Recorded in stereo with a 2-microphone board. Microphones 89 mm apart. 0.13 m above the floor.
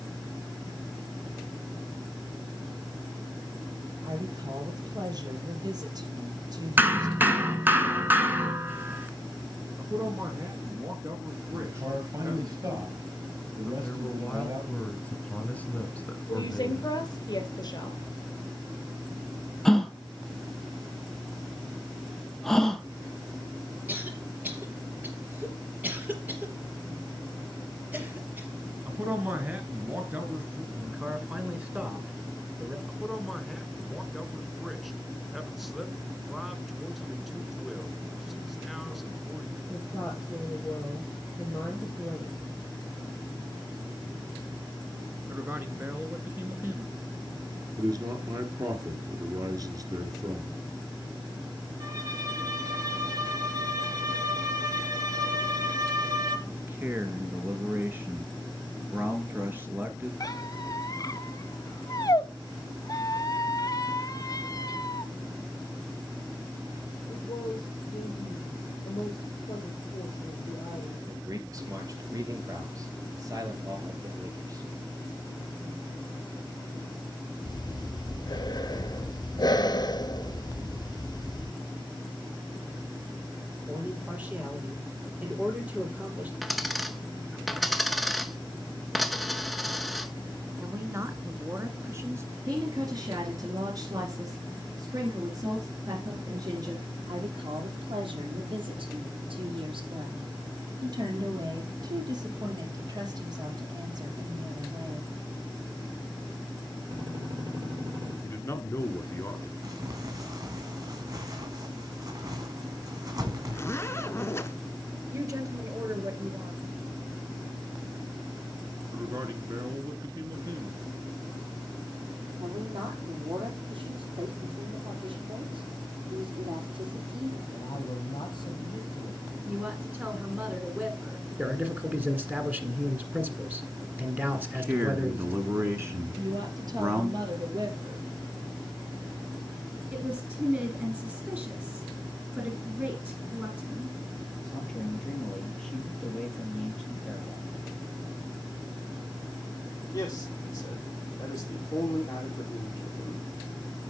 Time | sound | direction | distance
4.0 | a woman speaking | 50° right (ahead or behind) | 3 m
6.8 | hammering | 20° right (ahead or behind) | 1.1 m
9.8 | a man speaking | 30° right (ahead or behind) | 1.9 m
11.5 | a man speaking | 45° right (ahead or behind) | 3 m
13.7 | a man speaking | 15° left (ahead or behind) | 1.2 m
16.3 | a woman speaking | 50° left (ahead or behind) | 2.5 m
19.6 | a gasp | 5° left (ahead or behind) | 0.8 m
23.9 | a cough | 20° right (ahead or behind) | 3 m
28.9 | a man speaking | 20° right (ahead or behind) | 1.6 m
30.7 | a man speaking | 15° right (ahead or behind) | 1.5 m
32.9 | a man speaking | centre (ahead or behind) | 1.1 m
39.7 | a woman speaking | centre (ahead or behind) | 3 m
45.3 | a man speaking | 25° right (ahead or behind) | 1.2 m
47.8 | a man speaking | 45° right (ahead or behind) | 1.8 m
51.8 | a violin | 40° right (ahead or behind) | 1.7 m
56.5 | a man speaking | 20° right (ahead or behind) | 1.9 m
60.2 | a squeak | 45° left (ahead or behind) | 0.5 m
67.1 | a woman speaking | 60° left (ahead or behind) | 4.5 m
71.1 | a man speaking | 40° right (ahead or behind) | 2 m
77.5 | breathing | 50° left (ahead or behind) | 0.7 m
83.7 | a man speaking | 15° right (ahead or behind) | 3.5 m
86.4 | a dropped coin | centre (ahead or behind) | 0.6 m
90.6 | a woman speaking | 30° right (ahead or behind) | 1.2 m
92.5 | a woman speaking | 45° right (ahead or behind) | 2.0 m
97.1 | a woman speaking | 70° right (ahead or behind) | 4.5 m
100.8 | a woman speaking | 50° right (ahead or behind) | 3.5 m
106.9 | a gunshot | 50° right (ahead or behind) | 4 m
108.2 | a man speaking | 30° left (ahead or behind) | 1.2 m
109.6 | crumpling | 50° right (ahead or behind) | 2.5 m
113.5 | a zipper | 30° left (ahead or behind) | 0.8 m
115.1 | a woman speaking | 40° right (ahead or behind) | 1.8 m
118.9 | a man speaking | 45° right (ahead or behind) | 1.4 m
122.4 | a woman speaking | 75° right (ahead or behind) | 5.5 m
127.5 | a man speaking | 55° left (ahead or behind) | 3.5 m
129.4 | a woman speaking | 20° right (ahead or behind) | 1.6 m
131.4 | a man speaking | 20° right (ahead or behind) | 1.5 m
134.3 | a man speaking | 30° right (ahead or behind) | 1.5 m
136.2 | a woman speaking | 50° right (ahead or behind) | 2.5 m
139.9 | a woman speaking | 20° right (ahead or behind) | 1.6 m
144.4 | a man speaking | 10° left (ahead or behind) | 3.5 m
149.9 | a man speaking | 40° left (ahead or behind) | 4.5 m